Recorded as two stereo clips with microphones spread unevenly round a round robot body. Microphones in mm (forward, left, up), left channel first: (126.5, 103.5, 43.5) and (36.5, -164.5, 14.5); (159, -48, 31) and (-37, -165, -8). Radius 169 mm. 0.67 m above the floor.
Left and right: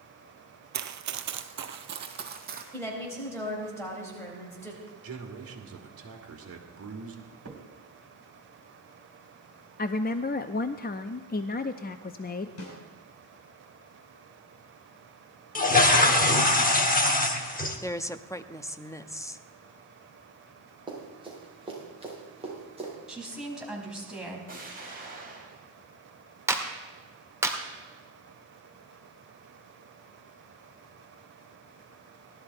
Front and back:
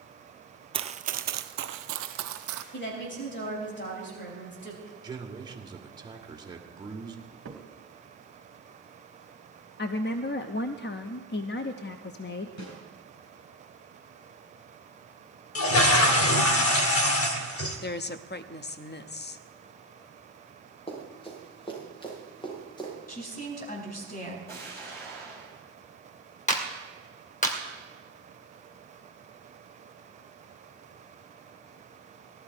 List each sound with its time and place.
0.7 s running footsteps: 85° right, 0.7 m; by 2.6 s 175° right, 1.2 m
2.7 s a woman speaking: 10° right, 4 m
5.0 s a man speaking: 80° right, 2.5 m
7.5 s a crack: 145° right, 1.6 m
9.8 s a woman speaking: 25° left, 0.5 m
12.6 s a snare drum: 40° left, 5 m
15.6 s a toilet flushing: 10° left, 1.6 m
17.8 s a woman speaking: 10° right, 0.8 m
20.9 s running footsteps: 35° right, 6.5 m; by 22.9 s 40° right, 7.5 m
23.1 s a woman speaking: 20° right, 4.5 m
24.5 s an explosion: 50° right, 5 m
26.5 s a clap: 30° right, 2 m